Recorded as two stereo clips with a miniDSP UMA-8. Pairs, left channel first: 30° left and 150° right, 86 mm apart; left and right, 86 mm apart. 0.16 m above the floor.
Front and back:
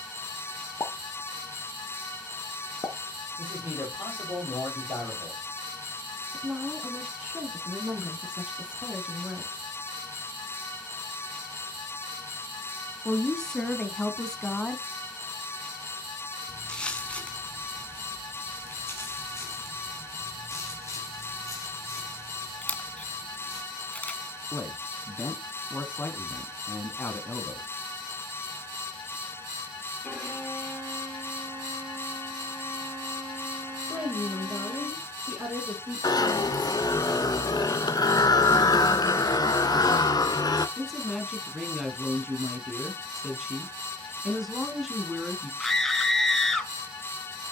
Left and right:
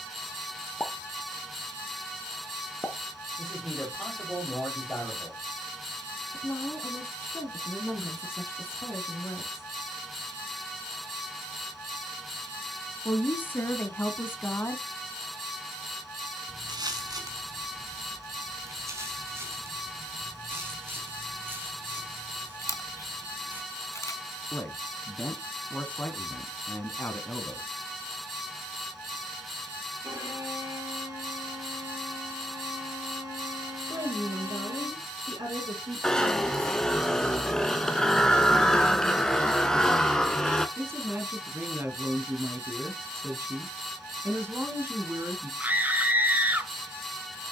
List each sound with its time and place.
0.8 s a pop: 30° left, 0.7 m
3.4 s a man speaking: 5° left, 5.5 m
6.3 s a woman speaking: 135° left, 1.5 m
13.1 s a woman speaking: 100° left, 1.0 m
16.5 s footsteps: 55° right, 1.7 m; by 23.6 s 20° right, 5 m
22.6 s a camera shutter: 95° left, 1.0 m
24.5 s a man speaking: 45° left, 1.1 m
30.0 s a violin: 45° right, 4 m
33.9 s a woman speaking: 70° right, 3.5 m
36.0 s a zipper: 10° left, 0.7 m
40.8 s a woman speaking: 60° right, 1.5 m
45.6 s a scream: 50° right, 1.1 m